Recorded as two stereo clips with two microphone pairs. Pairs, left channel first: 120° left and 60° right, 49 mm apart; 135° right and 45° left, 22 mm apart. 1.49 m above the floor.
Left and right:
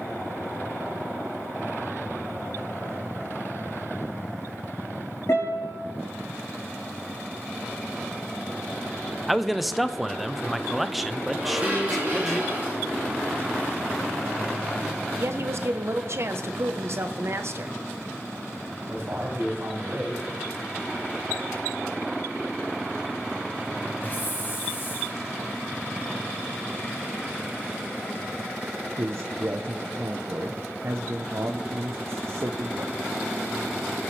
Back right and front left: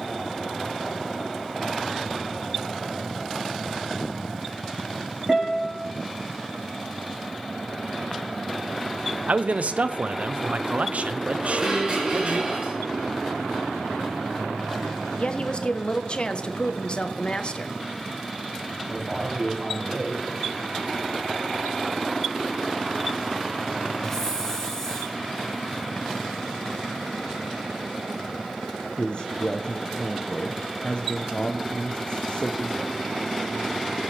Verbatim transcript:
I was going to stuff one of them for my collection, but she didn't. Yet he was given little chance to prove himself the master. His wealth and transport has been all in sacred.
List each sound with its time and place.
5.3 s a guitar: 110° left, 5 m
9.3 s a man speaking: 30° left, 0.6 m
11.4 s dishes clattering: straight ahead, 7 m
15.2 s a woman speaking: 90° right, 1.0 m
18.9 s a man speaking: 15° right, 5.5 m
24.0 s a hiss: 160° left, 2.5 m
29.0 s a man speaking: 95° right, 0.8 m